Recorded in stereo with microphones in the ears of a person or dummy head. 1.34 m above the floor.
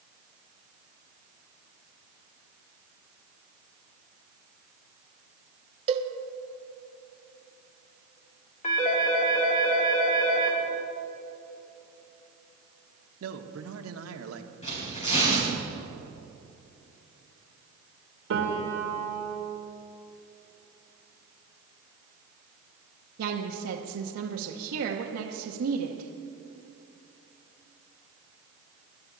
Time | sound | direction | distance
5.9 | a cowbell | 40° right (ahead or behind) | 1.0 m
8.6 | a phone ringing | 40° left (ahead or behind) | 2 m
13.2 | a man speaking | 80° right | 1.2 m
14.6 | tearing paper | 40° left (ahead or behind) | 4 m
18.3 | a piano | 65° right (ahead or behind) | 2.5 m
23.2 | a woman speaking | 80° right | 1.0 m